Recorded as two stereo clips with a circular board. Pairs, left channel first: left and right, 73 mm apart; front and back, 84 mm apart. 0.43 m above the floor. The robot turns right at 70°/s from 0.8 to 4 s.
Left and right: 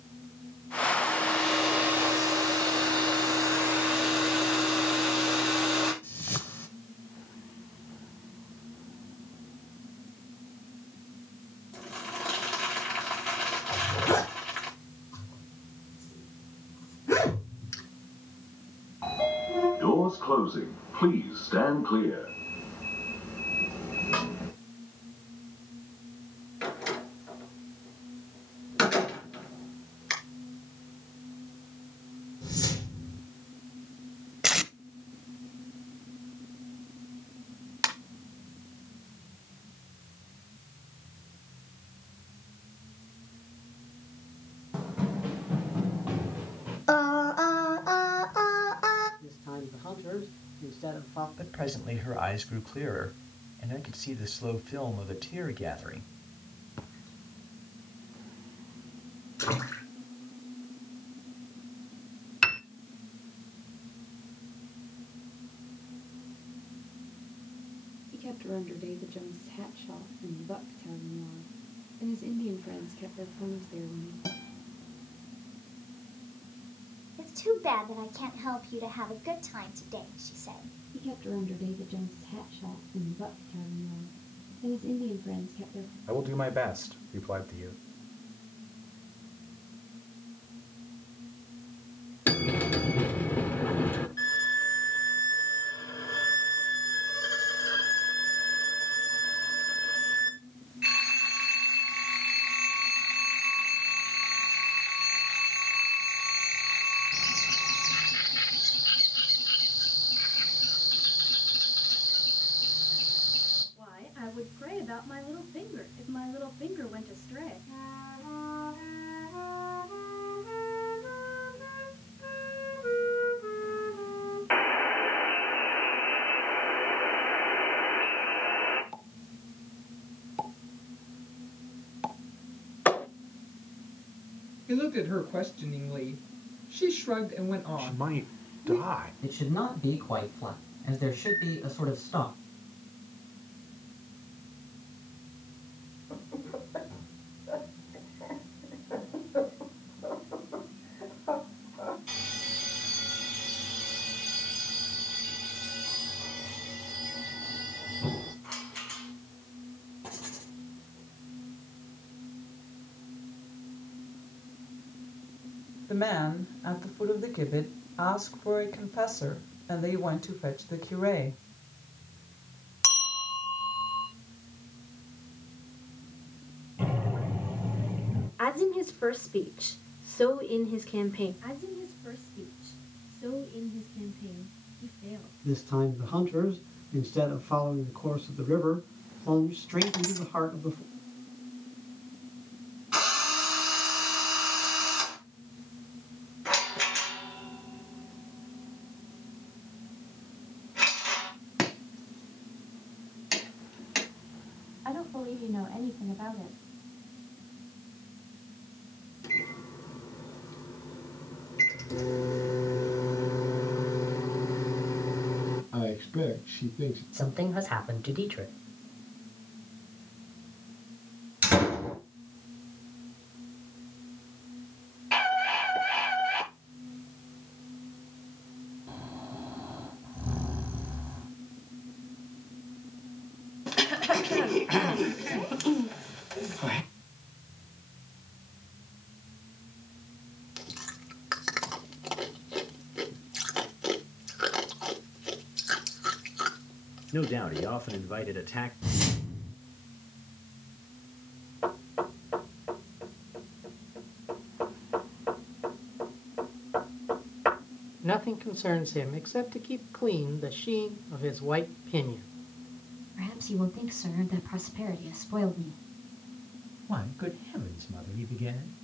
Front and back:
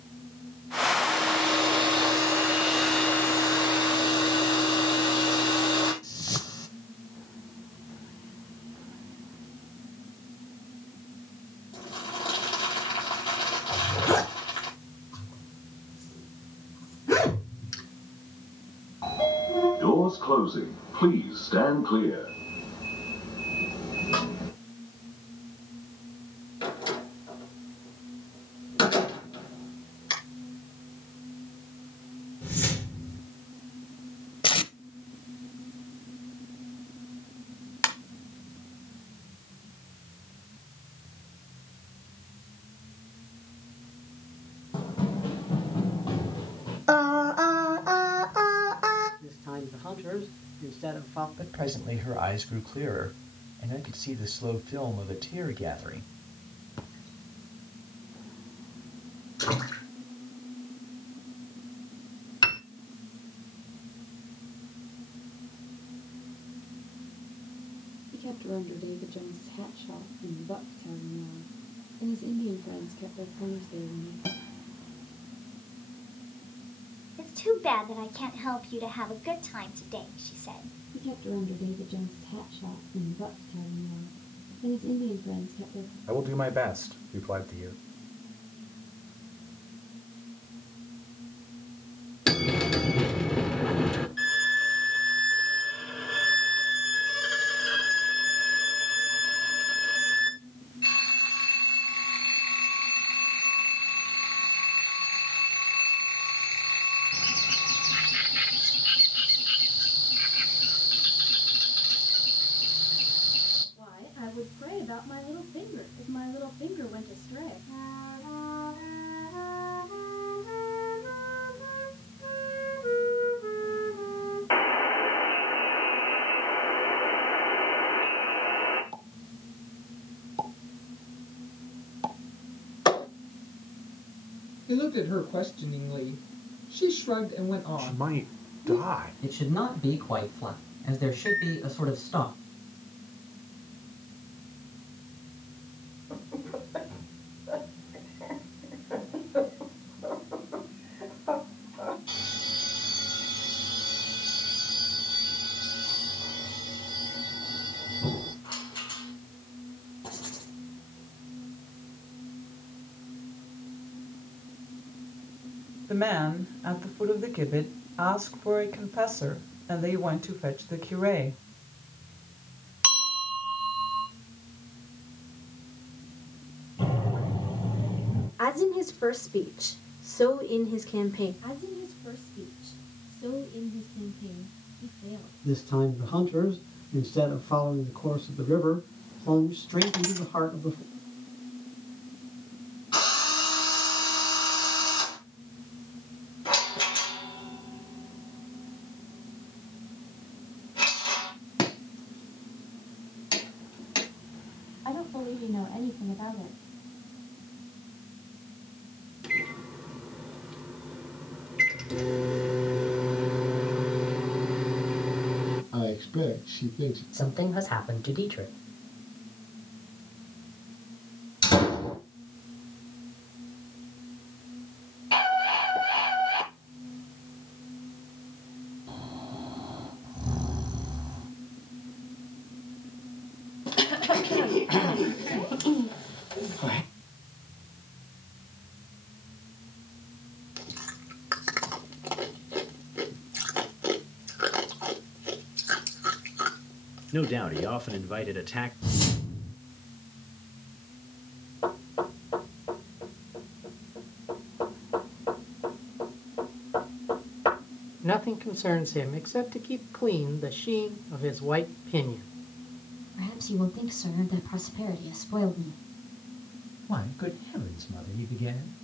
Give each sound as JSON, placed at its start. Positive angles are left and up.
{"t": 1.1, "sound": "a hair dryer", "azimuth_deg": 145, "distance_m": 4.0}
{"t": 6.0, "sound": "a whoosh", "azimuth_deg": 35, "distance_m": 1.1}
{"t": 11.7, "sound": "crumpling", "azimuth_deg": 0, "distance_m": 8.5}
{"t": 13.7, "sound": "a zipper", "azimuth_deg": 45, "distance_m": 3.0}
{"t": 19.0, "sound": "a sliding door", "azimuth_deg": 25, "distance_m": 3.5}
{"t": 24.1, "sound": "a snare drum", "azimuth_deg": 15, "distance_m": 5.0}
{"t": 26.6, "sound": "a door slam", "azimuth_deg": 10, "distance_m": 4.5}
{"t": 32.4, "sound": "a whoosh", "azimuth_deg": 70, "distance_m": 2.5}
{"t": 34.4, "sound": "tape being pulled", "azimuth_deg": -5, "distance_m": 0.5}
{"t": 37.8, "sound": "a ringtone", "azimuth_deg": -55, "distance_m": 1.5}
{"t": 44.7, "sound": "running footsteps", "azimuth_deg": -15, "distance_m": 1.4}
{"t": 46.9, "sound": "singing", "azimuth_deg": 125, "distance_m": 1.0}
{"t": 49.2, "sound": "a man speaking", "azimuth_deg": 100, "distance_m": 2.5}
{"t": 51.4, "sound": "a man speaking", "azimuth_deg": -175, "distance_m": 1.7}
{"t": 56.8, "sound": "a splash", "azimuth_deg": 40, "distance_m": 1.6}
{"t": 62.4, "sound": "a piano", "azimuth_deg": 10, "distance_m": 0.7}
{"t": 68.1, "sound": "a woman speaking", "azimuth_deg": -5, "distance_m": 6.5}
{"t": 74.2, "sound": "a guitar", "azimuth_deg": 55, "distance_m": 2.0}
{"t": 77.2, "sound": "a woman speaking", "azimuth_deg": -70, "distance_m": 1.6}
{"t": 80.9, "sound": "a woman speaking", "azimuth_deg": -20, "distance_m": 7.0}
{"t": 86.1, "sound": "a man speaking", "azimuth_deg": -140, "distance_m": 1.5}
{"t": 92.3, "sound": "a bell", "azimuth_deg": 80, "distance_m": 1.2}
{"t": 94.2, "sound": "a violin", "azimuth_deg": 90, "distance_m": 1.7}
{"t": 100.8, "sound": "a phone ringing", "azimuth_deg": -10, "distance_m": 3.5}
{"t": 107.1, "sound": "a bird", "azimuth_deg": 115, "distance_m": 2.0}
{"t": 113.8, "sound": "a woman speaking", "azimuth_deg": 0, "distance_m": 6.5}
{"t": 117.7, "sound": "a flute", "azimuth_deg": 20, "distance_m": 3.5}
{"t": 124.5, "sound": "a buzzer", "azimuth_deg": 15, "distance_m": 3.0}
{"t": 128.9, "sound": "a pop", "azimuth_deg": -165, "distance_m": 0.8}
{"t": 132.8, "sound": "a thud", "azimuth_deg": 25, "distance_m": 0.7}
{"t": 134.7, "sound": "a woman speaking", "azimuth_deg": -15, "distance_m": 6.0}
{"t": 137.8, "sound": "a man speaking", "azimuth_deg": -140, "distance_m": 1.2}
{"t": 139.2, "sound": "a man speaking", "azimuth_deg": 45, "distance_m": 3.0}
{"t": 141.2, "sound": "a microwave", "azimuth_deg": 90, "distance_m": 1.4}
{"t": 146.1, "sound": "laughter", "azimuth_deg": 85, "distance_m": 1.6}
{"t": 152.1, "sound": "a bell", "azimuth_deg": -5, "distance_m": 8.5}
{"t": 158.4, "sound": "a rattle", "azimuth_deg": 10, "distance_m": 4.0}
{"t": 160.0, "sound": "writing", "azimuth_deg": -20, "distance_m": 5.5}
{"t": 165.9, "sound": "a woman speaking", "azimuth_deg": 125, "distance_m": 2.0}
{"t": 172.8, "sound": "a bell", "azimuth_deg": 110, "distance_m": 1.9}
{"t": 176.8, "sound": "breathing", "azimuth_deg": -25, "distance_m": 5.0}
{"t": 178.4, "sound": "a woman speaking", "azimuth_deg": 30, "distance_m": 1.9}
{"t": 181.4, "sound": "a woman speaking", "azimuth_deg": -15, "distance_m": 7.0}
{"t": 185.4, "sound": "a man speaking", "azimuth_deg": -20, "distance_m": 4.0}
{"t": 189.8, "sound": "a dropped coin", "azimuth_deg": 115, "distance_m": 1.7}
{"t": 192.9, "sound": "a drill", "azimuth_deg": -10, "distance_m": 4.0}
{"t": 196.4, "sound": "a rattle", "azimuth_deg": 5, "distance_m": 4.5}
{"t": 201.6, "sound": "chopping", "azimuth_deg": -5, "distance_m": 3.5}
{"t": 204.8, "sound": "a woman speaking", "azimuth_deg": -25, "distance_m": 4.0}
{"t": 209.2, "sound": "a microwave", "azimuth_deg": 100, "distance_m": 0.8}
{"t": 215.7, "sound": "a man speaking", "azimuth_deg": 30, "distance_m": 4.5}
{"t": 217.1, "sound": "a woman speaking", "azimuth_deg": -25, "distance_m": 3.0}
{"t": 221.4, "sound": "a door slam", "azimuth_deg": -20, "distance_m": 4.0}
{"t": 225.1, "sound": "a scream", "azimuth_deg": 5, "distance_m": 6.0}
{"t": 228.9, "sound": "snoring", "azimuth_deg": -150, "distance_m": 1.6}
{"t": 233.7, "sound": "throat clearing", "azimuth_deg": 0, "distance_m": 1.4}
{"t": 240.6, "sound": "chewing", "azimuth_deg": -165, "distance_m": 1.3}
{"t": 247.1, "sound": "a man speaking", "azimuth_deg": 95, "distance_m": 1.2}
{"t": 248.8, "sound": "a whoosh", "azimuth_deg": -15, "distance_m": 2.5}
{"t": 251.6, "sound": "knocking", "azimuth_deg": 10, "distance_m": 6.5}
{"t": 258.0, "sound": "a man speaking", "azimuth_deg": 45, "distance_m": 1.2}
{"t": 263.2, "sound": "a woman speaking", "azimuth_deg": -25, "distance_m": 3.0}
{"t": 266.9, "sound": "a man speaking", "azimuth_deg": -35, "distance_m": 3.0}